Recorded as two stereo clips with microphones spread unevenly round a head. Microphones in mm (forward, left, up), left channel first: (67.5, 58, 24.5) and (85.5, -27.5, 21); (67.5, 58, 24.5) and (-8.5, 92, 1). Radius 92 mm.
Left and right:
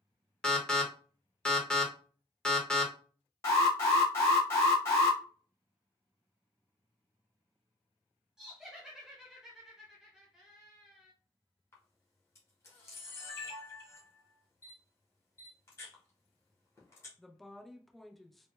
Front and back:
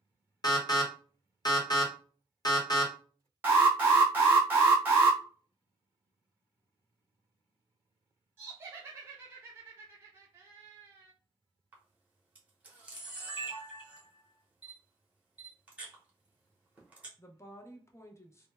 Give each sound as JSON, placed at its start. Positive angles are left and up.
{"t": 0.4, "sound": "an alarm", "azimuth_deg": 20, "distance_m": 1.0}
{"t": 3.4, "sound": "an alarm", "azimuth_deg": 135, "distance_m": 1.1}
{"t": 8.4, "sound": "laughter", "azimuth_deg": -160, "distance_m": 0.6}
{"t": 11.7, "sound": "a camera shutter", "azimuth_deg": 135, "distance_m": 0.9}
{"t": 17.2, "sound": "a woman speaking", "azimuth_deg": 15, "distance_m": 0.5}